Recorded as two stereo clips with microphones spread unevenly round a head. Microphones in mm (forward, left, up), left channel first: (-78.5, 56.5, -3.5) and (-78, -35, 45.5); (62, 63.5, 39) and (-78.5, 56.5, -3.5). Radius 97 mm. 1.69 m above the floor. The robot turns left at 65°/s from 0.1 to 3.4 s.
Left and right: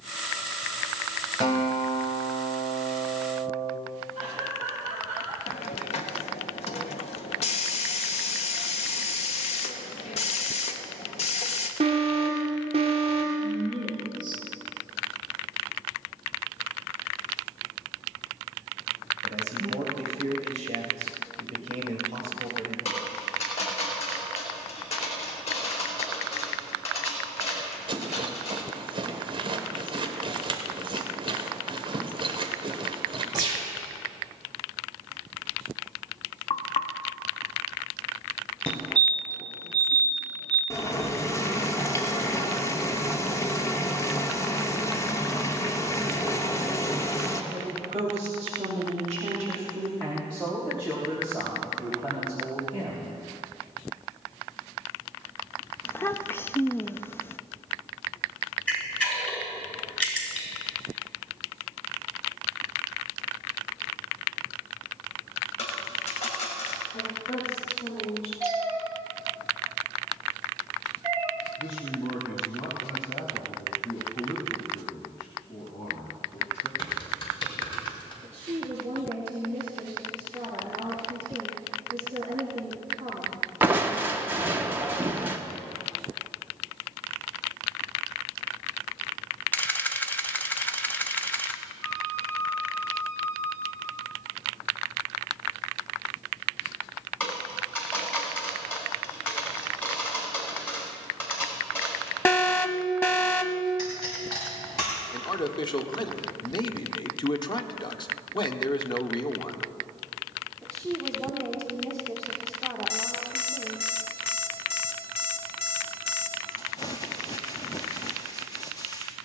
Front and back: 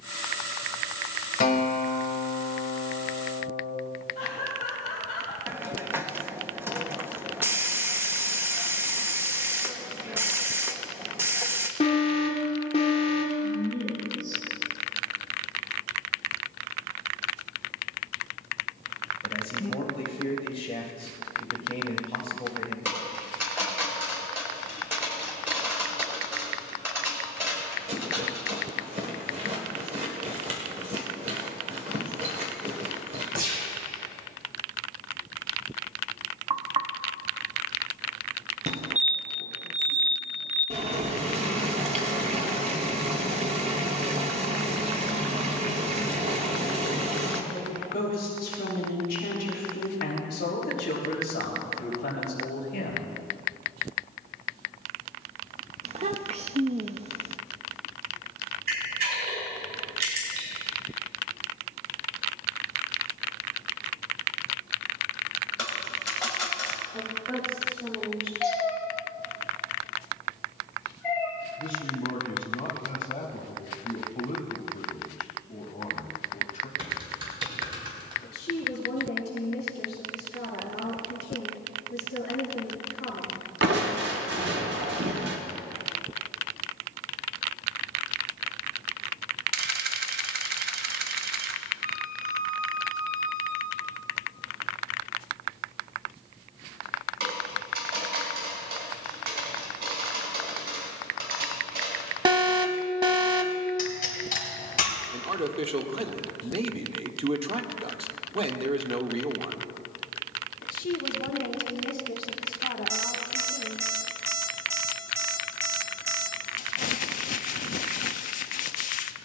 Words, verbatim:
But as he worked to cure these shafts, it became impossible for him. Ghosts from an enchanter flute. And so the children sung through Clement's old hymn. Puppy. A ghost from an enchanter. This remark is not as applicable to a political privilege, or honor, or treasure. She was one day to be mistress of Estrada, and all it contained was still anything but common. An artificial island may be made to attract ducks when there is no real one. She was one day to be mistress of Estrada, and all it contained.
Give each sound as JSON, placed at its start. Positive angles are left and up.
{"t": 1.4, "sound": "a guitar", "azimuth_deg": 30, "distance_m": 3.0}
{"t": 4.2, "sound": "laughter", "azimuth_deg": -50, "distance_m": 3.0}
{"t": 5.5, "sound": "a hiss", "azimuth_deg": 95, "distance_m": 0.9}
{"t": 11.8, "sound": "an alarm", "azimuth_deg": -55, "distance_m": 1.4}
{"t": 13.4, "sound": "a woman speaking", "azimuth_deg": -125, "distance_m": 3.0}
{"t": 19.2, "sound": "a man speaking", "azimuth_deg": -60, "distance_m": 1.8}
{"t": 22.9, "sound": "a dropped coin", "azimuth_deg": 100, "distance_m": 5.5}
{"t": 27.9, "sound": "a rattle", "azimuth_deg": -125, "distance_m": 1.5}
{"t": 33.3, "sound": "a gunshot", "azimuth_deg": -125, "distance_m": 4.5}
{"t": 36.5, "sound": "knocking", "azimuth_deg": 120, "distance_m": 0.9}
{"t": 38.7, "sound": "a fire alarm", "azimuth_deg": 160, "distance_m": 2.5}
{"t": 40.7, "sound": "boiling", "azimuth_deg": 180, "distance_m": 1.3}
{"t": 47.5, "sound": "a woman speaking", "azimuth_deg": -45, "distance_m": 4.0}
{"t": 50.0, "sound": "a man speaking", "azimuth_deg": -10, "distance_m": 3.5}
{"t": 55.8, "sound": "a child speaking", "azimuth_deg": -165, "distance_m": 0.5}
{"t": 58.7, "sound": "a camera shutter", "azimuth_deg": 175, "distance_m": 6.0}
{"t": 65.6, "sound": "a dropped coin", "azimuth_deg": 85, "distance_m": 4.0}
{"t": 66.9, "sound": "a woman speaking", "azimuth_deg": 100, "distance_m": 6.0}
{"t": 68.4, "sound": "a cat meowing", "azimuth_deg": -70, "distance_m": 1.6}
{"t": 71.6, "sound": "a man speaking", "azimuth_deg": 50, "distance_m": 2.5}
{"t": 76.8, "sound": "typing on a keyboard", "azimuth_deg": 125, "distance_m": 4.5}
{"t": 78.2, "sound": "a woman speaking", "azimuth_deg": -40, "distance_m": 6.0}
{"t": 83.6, "sound": "crushing", "azimuth_deg": -145, "distance_m": 1.3}
{"t": 89.5, "sound": "a camera shutter", "azimuth_deg": 175, "distance_m": 1.0}
{"t": 91.8, "sound": "a flute", "azimuth_deg": 5, "distance_m": 1.8}
{"t": 97.2, "sound": "a dropped coin", "azimuth_deg": 170, "distance_m": 5.0}
{"t": 102.2, "sound": "an alarm", "azimuth_deg": 140, "distance_m": 1.1}
{"t": 103.8, "sound": "a pop", "azimuth_deg": 30, "distance_m": 2.5}
{"t": 105.1, "sound": "a man speaking", "azimuth_deg": 135, "distance_m": 1.2}
{"t": 110.6, "sound": "a woman speaking", "azimuth_deg": -5, "distance_m": 1.6}
{"t": 112.9, "sound": "an alarm clock", "azimuth_deg": 100, "distance_m": 1.7}
{"t": 116.6, "sound": "crumpling", "azimuth_deg": 10, "distance_m": 0.5}